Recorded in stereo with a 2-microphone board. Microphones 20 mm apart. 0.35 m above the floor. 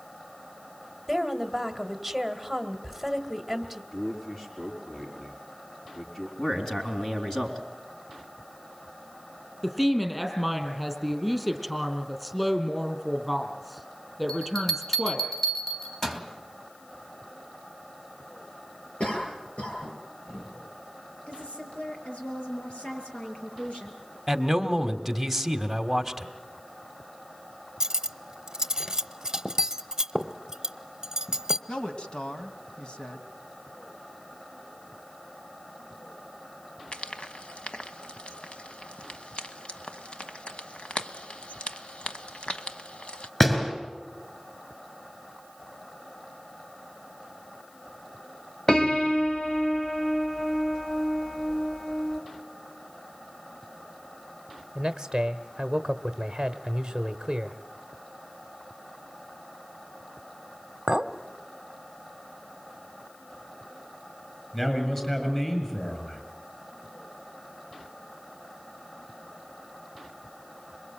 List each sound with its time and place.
1.1 s a woman speaking: centre (ahead or behind), 1.8 m
3.9 s a man speaking: 25° left (ahead or behind), 5.5 m
6.4 s a man speaking: 30° left (ahead or behind), 4 m
9.6 s a woman speaking: centre (ahead or behind), 3.5 m
14.3 s a bell: 25° left (ahead or behind), 3 m
19.0 s a cough: 80° left, 9 m
21.3 s a woman speaking: 80° left, 6.5 m
24.3 s a man speaking: centre (ahead or behind), 1.7 m
27.8 s cutlery clinking: 30° right (ahead or behind), 0.9 m
31.7 s a man speaking: 60° left (ahead or behind), 2 m
36.9 s frying: 75° left (ahead or behind), 1.2 m
43.4 s a door slam: 15° left (ahead or behind), 4.5 m
48.7 s a piano: 40° left (ahead or behind), 1.9 m
54.8 s a man speaking: 25° right (ahead or behind), 1.0 m
60.9 s a clink: 20° right (ahead or behind), 0.9 m
64.5 s a man speaking: 20° left (ahead or behind), 7 m